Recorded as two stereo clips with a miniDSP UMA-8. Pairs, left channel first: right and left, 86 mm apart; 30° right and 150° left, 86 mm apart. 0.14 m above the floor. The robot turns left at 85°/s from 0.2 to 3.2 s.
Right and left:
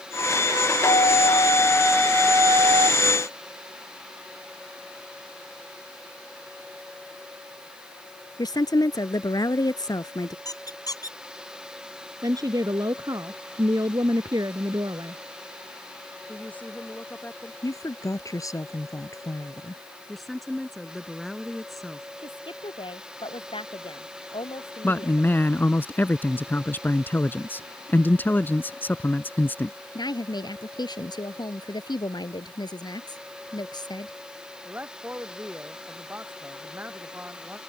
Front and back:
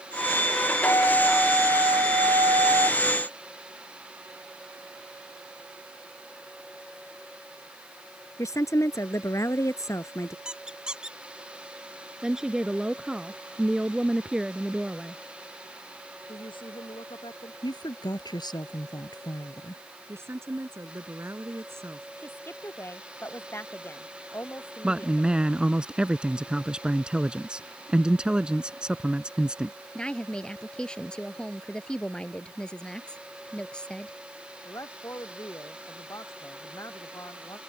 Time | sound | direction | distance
0.8 | a flute | 80° right | ?
8.4 | a woman speaking | 70° right | ?
10.4 | a squeak | 130° right | ?
12.2 | a woman speaking | 70° left | ?
16.3 | a woman speaking | 15° right | ?
17.6 | a woman speaking | 45° right | ?
20.1 | a woman speaking | straight behind | ?
22.2 | a woman speaking | 90° right | ?
24.8 | a man speaking | 140° right | ?
29.9 | a woman speaking | 110° right | ?
34.6 | a man speaking | 20° left | ?